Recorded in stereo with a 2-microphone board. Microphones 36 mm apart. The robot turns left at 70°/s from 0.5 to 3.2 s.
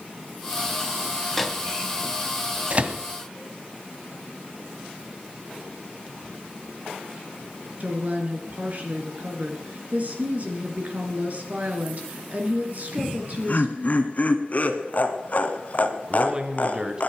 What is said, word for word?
Dolan had partially recovered. His sneezing had become less violent, and he had struggled to his feet. Rolling in the dirt,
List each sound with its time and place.
1.4 s a microwave: 5° left (ahead or behind), 1.5 m; by 3.0 s 35° right (ahead or behind), 1.5 m
7.8 s a woman speaking: 45° right (ahead or behind), 4 m
13.0 s laughter: 45° left (ahead or behind), 2 m
16.1 s a man speaking: 20° right (ahead or behind), 1.5 m